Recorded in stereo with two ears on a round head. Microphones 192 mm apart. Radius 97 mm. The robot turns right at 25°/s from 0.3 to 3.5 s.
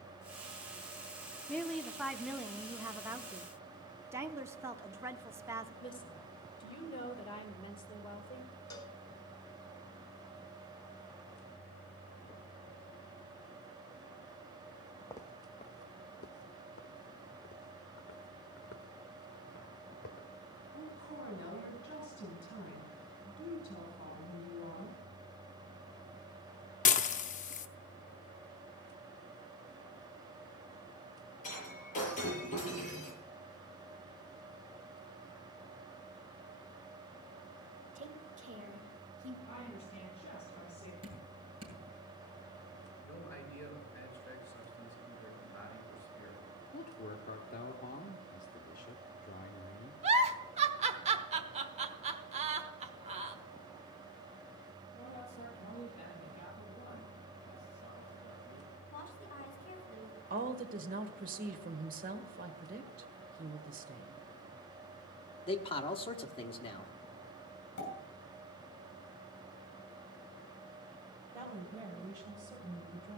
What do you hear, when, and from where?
1.5 s a woman speaking: 5° left (ahead or behind), 0.7 m; by 5.7 s 15° right (ahead or behind), 0.7 m
5.8 s a woman speaking: 25° left (ahead or behind), 1.9 m
8.7 s a cowbell: 20° left (ahead or behind), 1.1 m
15.0 s footsteps: 10° left (ahead or behind), 0.9 m; by 20.6 s 55° left (ahead or behind), 3 m
20.7 s a woman speaking: 60° left (ahead or behind), 3.5 m
26.9 s dishes clattering: 35° left (ahead or behind), 0.7 m
31.4 s breaking glass: 35° left (ahead or behind), 7 m
38.0 s a woman speaking: 40° right (ahead or behind), 3 m
39.5 s a woman speaking: 30° left (ahead or behind), 7 m
41.0 s dripping: 25° right (ahead or behind), 4 m
43.0 s a man speaking: 10° left (ahead or behind), 6 m
46.7 s a man speaking: 40° left (ahead or behind), 1.0 m
50.0 s a giggle: 30° right (ahead or behind), 1.2 m
54.9 s a man speaking: 30° left (ahead or behind), 8 m
58.9 s a woman speaking: 40° left (ahead or behind), 3.5 m
60.3 s a woman speaking: 45° right (ahead or behind), 1.6 m
65.5 s a man speaking: 25° left (ahead or behind), 1.1 m
67.8 s a pop: 50° left (ahead or behind), 5 m
71.3 s a woman speaking: 20° right (ahead or behind), 3 m